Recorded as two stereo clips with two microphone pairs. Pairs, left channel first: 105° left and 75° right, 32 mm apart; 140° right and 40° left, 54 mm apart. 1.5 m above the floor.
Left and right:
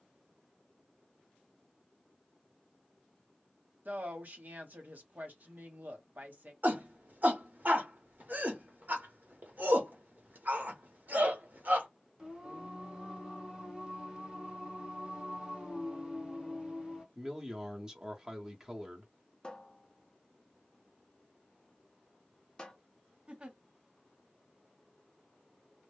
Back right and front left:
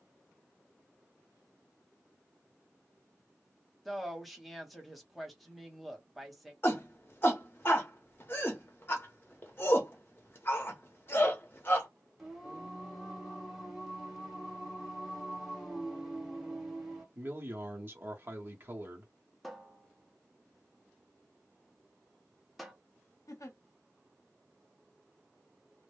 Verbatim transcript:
So she answered his questioning look by saying, mill yarns are highly colored.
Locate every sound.
3.9 s a woman speaking: 50° right, 1.0 m
6.6 s a shout: 90° right, 0.7 m
12.2 s singing: 50° right, 1.3 m
17.1 s a man speaking: 10° right, 0.9 m
19.4 s a cupboard door: 135° left, 0.6 m
23.3 s a giggle: 135° right, 0.7 m